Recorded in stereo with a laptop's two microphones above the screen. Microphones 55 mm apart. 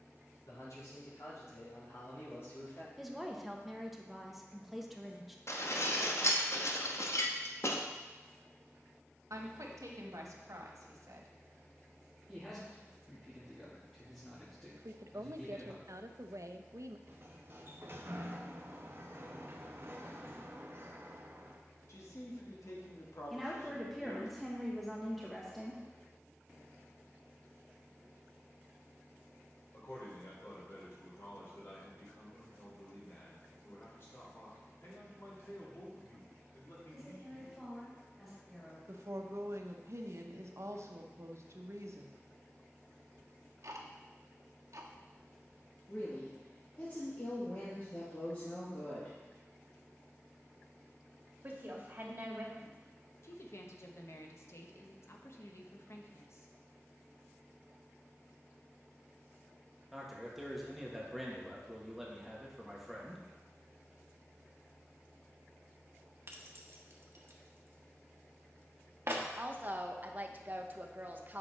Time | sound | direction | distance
0.4 | a man speaking | 80° left | 3.5 m
3.0 | a woman speaking | 5° right (ahead or behind) | 1.3 m
5.5 | dishes clattering | 60° left (ahead or behind) | 0.9 m
9.3 | a woman speaking | 75° right (ahead or behind) | 1.2 m
12.3 | a man speaking | 10° left (ahead or behind) | 2 m
14.7 | a woman speaking | 75° right (ahead or behind) | 0.6 m
17.1 | a sliding door | 50° right (ahead or behind) | 1.0 m
21.9 | a man speaking | 75° left (ahead or behind) | 1.6 m
23.3 | a woman speaking | centre (ahead or behind) | 0.7 m
29.7 | a man speaking | 55° left (ahead or behind) | 3 m
34.8 | a man speaking | 45° left (ahead or behind) | 2 m
36.9 | a woman speaking | 10° left (ahead or behind) | 4 m
38.9 | a woman speaking | 60° right (ahead or behind) | 0.9 m
43.2 | ticking | 75° right (ahead or behind) | 0.9 m
45.9 | a woman speaking | 35° left (ahead or behind) | 1.8 m
51.4 | a woman speaking | 35° right (ahead or behind) | 2.5 m
53.2 | a woman speaking | 60° left (ahead or behind) | 0.9 m
59.9 | a man speaking | 5° right (ahead or behind) | 1.6 m
66.3 | keys jangling | 50° right (ahead or behind) | 1.3 m
69.4 | a woman speaking | 35° right (ahead or behind) | 0.9 m